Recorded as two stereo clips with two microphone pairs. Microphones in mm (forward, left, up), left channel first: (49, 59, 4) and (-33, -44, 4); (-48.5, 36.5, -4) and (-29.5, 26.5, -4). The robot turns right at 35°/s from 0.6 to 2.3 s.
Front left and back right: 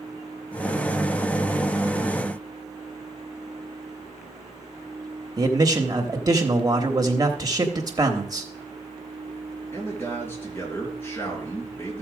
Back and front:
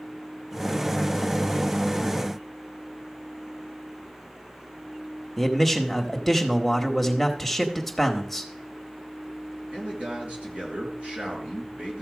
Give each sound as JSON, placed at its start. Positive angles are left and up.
{"t": 5.4, "sound": "a man speaking", "azimuth_deg": -135, "distance_m": 0.9}
{"t": 9.7, "sound": "a man speaking", "azimuth_deg": -20, "distance_m": 4.0}